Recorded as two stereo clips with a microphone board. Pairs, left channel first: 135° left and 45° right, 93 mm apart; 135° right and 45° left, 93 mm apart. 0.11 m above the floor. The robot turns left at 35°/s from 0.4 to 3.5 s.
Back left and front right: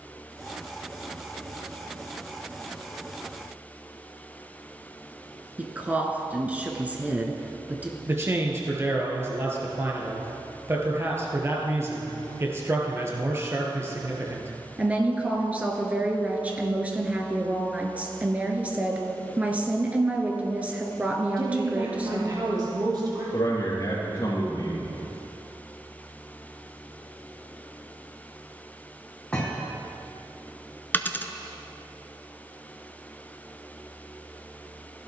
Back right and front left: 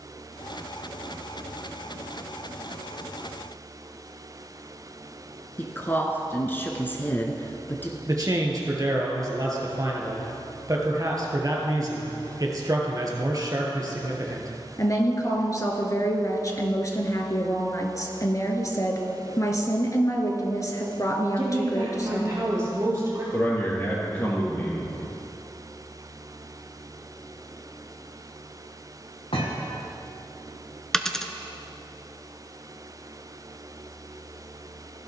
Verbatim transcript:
He coughed and shook his head, but didn't. The change for Darrow was less definable, but perhaps for that reason it struck him as more sharply significant. And then he called himself a very wretch and most unhappy of all knights, and there he said, "My sin and my wickedness have brought me up to great sorrow." Put on your hat and come with me.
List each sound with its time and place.
5.6 s a woman speaking: 95° right, 1.2 m
8.1 s a man speaking: 10° left, 2 m
14.8 s a woman speaking: 110° right, 1.5 m
21.4 s a woman speaking: 5° right, 4.5 m
23.3 s a man speaking: 165° left, 3 m
29.3 s a thud: 145° right, 4.5 m
30.9 s a dropped coin: 150° left, 0.6 m